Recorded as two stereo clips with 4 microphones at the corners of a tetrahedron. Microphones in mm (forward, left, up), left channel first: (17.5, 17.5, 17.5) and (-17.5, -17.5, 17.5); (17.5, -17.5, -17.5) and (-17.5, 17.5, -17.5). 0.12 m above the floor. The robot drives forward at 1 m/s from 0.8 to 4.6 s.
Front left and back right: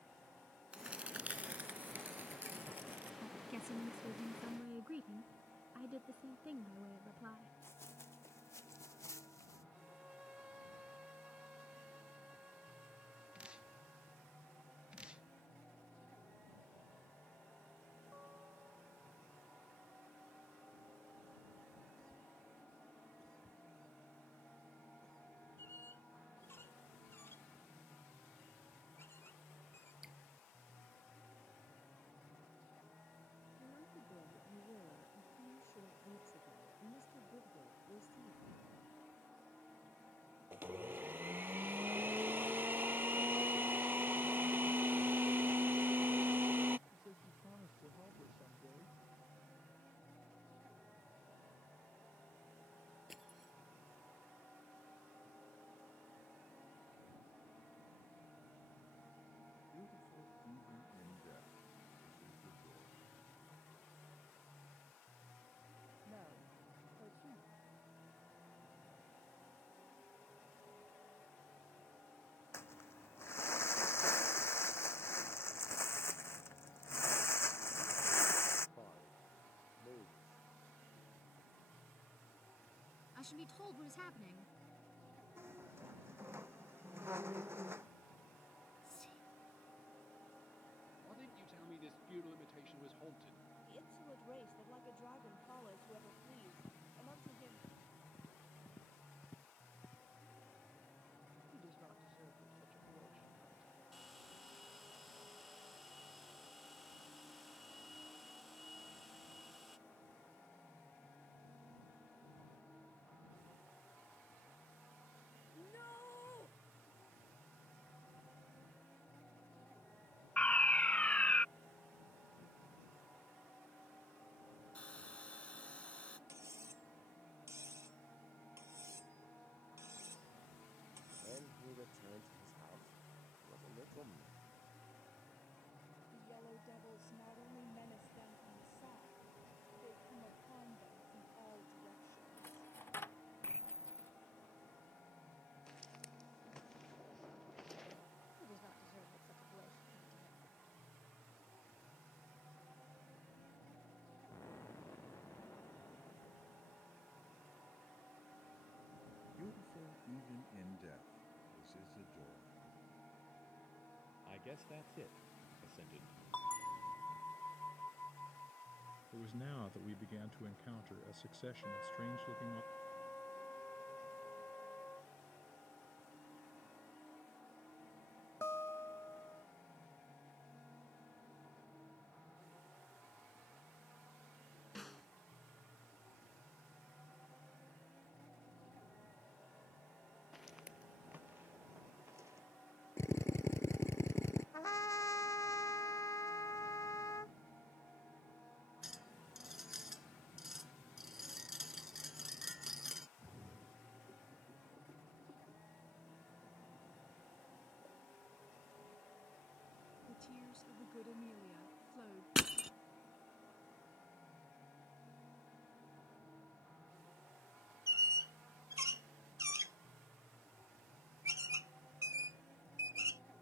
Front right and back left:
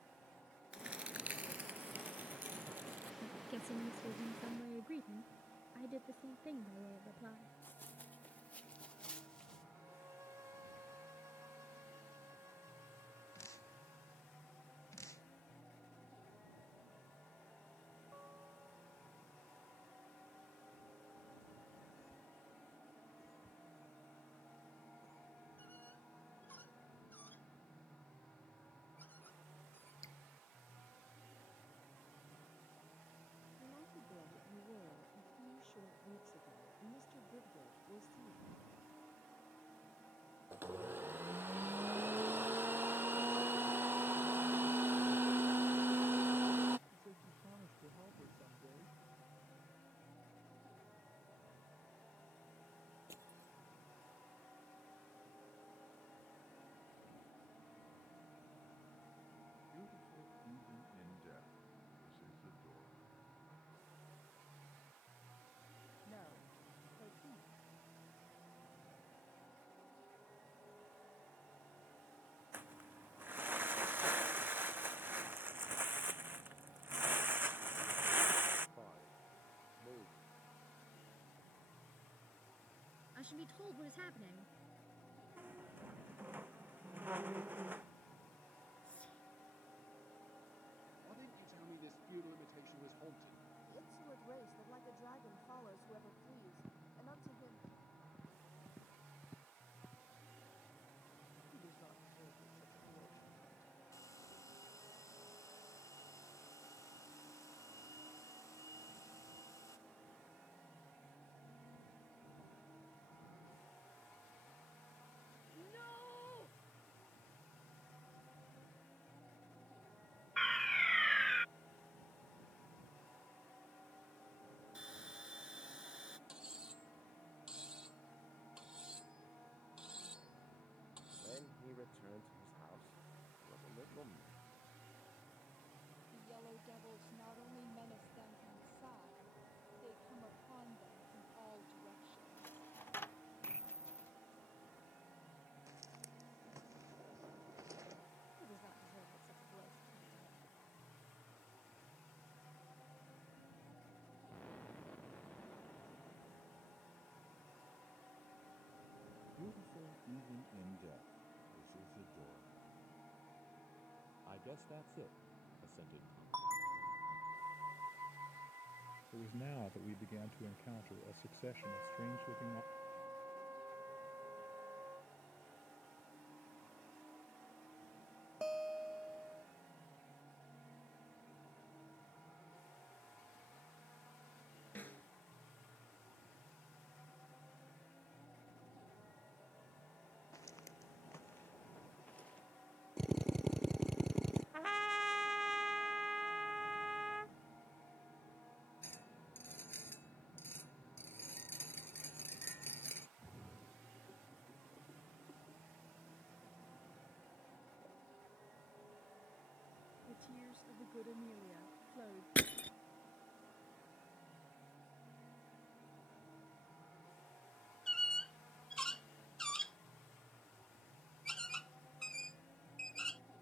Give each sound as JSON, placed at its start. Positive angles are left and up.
{"t": 0.7, "sound": "a crack", "azimuth_deg": 180}
{"t": 3.2, "sound": "a woman speaking", "azimuth_deg": -10}
{"t": 7.6, "sound": "running footsteps", "azimuth_deg": 5}
{"t": 9.7, "sound": "a violin", "azimuth_deg": 155}
{"t": 13.3, "sound": "dripping", "azimuth_deg": -65}
{"t": 18.1, "sound": "a guitar", "azimuth_deg": 175}
{"t": 22.0, "sound": "a cough", "azimuth_deg": -30}
{"t": 25.6, "sound": "a squeak", "azimuth_deg": 5}
{"t": 30.0, "sound": "dripping", "azimuth_deg": -55}
{"t": 33.6, "sound": "a woman speaking", "azimuth_deg": 35}
{"t": 40.5, "sound": "a blender", "azimuth_deg": 180}
{"t": 46.9, "sound": "a man speaking", "azimuth_deg": 145}
{"t": 53.1, "sound": "crushing", "azimuth_deg": 135}
{"t": 59.7, "sound": "a man speaking", "azimuth_deg": 40}
{"t": 66.0, "sound": "a woman speaking", "azimuth_deg": -85}
{"t": 72.5, "sound": "crumpling", "azimuth_deg": 85}
{"t": 78.8, "sound": "a man speaking", "azimuth_deg": 60}
{"t": 83.2, "sound": "a woman speaking", "azimuth_deg": 125}
{"t": 85.4, "sound": "a squeak", "azimuth_deg": -175}
{"t": 88.8, "sound": "whispering", "azimuth_deg": -25}
{"t": 91.0, "sound": "a man speaking", "azimuth_deg": 150}
{"t": 93.7, "sound": "a woman speaking", "azimuth_deg": -25}
{"t": 96.6, "sound": "tapping", "azimuth_deg": 60}
{"t": 101.5, "sound": "a woman speaking", "azimuth_deg": -60}
{"t": 103.9, "sound": "a bell", "azimuth_deg": -45}
{"t": 115.5, "sound": "a shout", "azimuth_deg": 10}
{"t": 120.4, "sound": "a fire alarm", "azimuth_deg": 30}
{"t": 124.8, "sound": "a bell", "azimuth_deg": 80}
{"t": 126.3, "sound": "cutlery clinking", "azimuth_deg": -150}
{"t": 131.2, "sound": "a man speaking", "azimuth_deg": -120}
{"t": 136.1, "sound": "a woman speaking", "azimuth_deg": 70}
{"t": 142.4, "sound": "a dropped coin", "azimuth_deg": 0}
{"t": 145.7, "sound": "footsteps", "azimuth_deg": 125}
{"t": 148.4, "sound": "a woman speaking", "azimuth_deg": -20}
{"t": 154.3, "sound": "an explosion", "azimuth_deg": 15}
{"t": 159.4, "sound": "a man speaking", "azimuth_deg": 135}
{"t": 164.3, "sound": "a man speaking", "azimuth_deg": 155}
{"t": 166.3, "sound": "a bell", "azimuth_deg": 105}
{"t": 169.1, "sound": "a man speaking", "azimuth_deg": -40}
{"t": 171.6, "sound": "a trumpet", "azimuth_deg": 105}
{"t": 178.4, "sound": "a guitar", "azimuth_deg": 55}
{"t": 184.8, "sound": "a snare drum", "azimuth_deg": -40}
{"t": 190.3, "sound": "footsteps", "azimuth_deg": -45}
{"t": 193.0, "sound": "a drill", "azimuth_deg": 35}
{"t": 194.5, "sound": "a trumpet", "azimuth_deg": 50}
{"t": 198.8, "sound": "a clink", "azimuth_deg": -55}
{"t": 203.2, "sound": "a splash", "azimuth_deg": -150}
{"t": 210.1, "sound": "a woman speaking", "azimuth_deg": 110}
{"t": 212.4, "sound": "crushing", "azimuth_deg": -65}
{"t": 217.9, "sound": "a squeak", "azimuth_deg": -120}